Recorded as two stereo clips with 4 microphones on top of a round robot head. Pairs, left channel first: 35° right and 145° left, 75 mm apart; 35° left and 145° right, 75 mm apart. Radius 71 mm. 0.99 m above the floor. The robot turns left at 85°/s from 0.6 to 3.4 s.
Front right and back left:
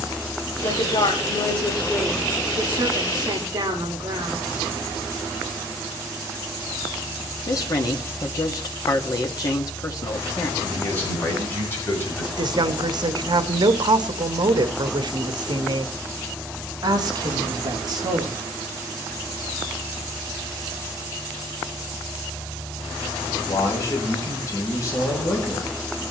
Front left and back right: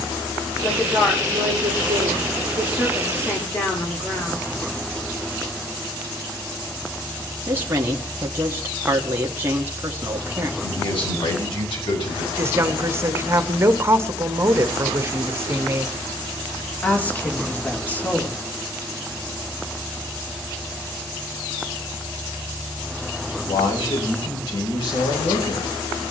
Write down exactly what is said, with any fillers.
At the dark, noiseless gate, the servant sank down on the ground. Miss Rennie had judged hardly of Jane's personal appearance. He has invited you to go to the... This young person can have no possible motive for wishing to see me. Ask him if that's so. Why should he continue selling liquor?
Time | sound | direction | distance
0.6 | a woman speaking | 30° right | 4 m
7.5 | a woman speaking | 80° right | 1.8 m
10.6 | a man speaking | 25° left | 7 m
12.4 | a woman speaking | 160° left | 1.6 m
16.8 | a woman speaking | 105° left | 3 m
23.4 | a man speaking | 15° left | 7.5 m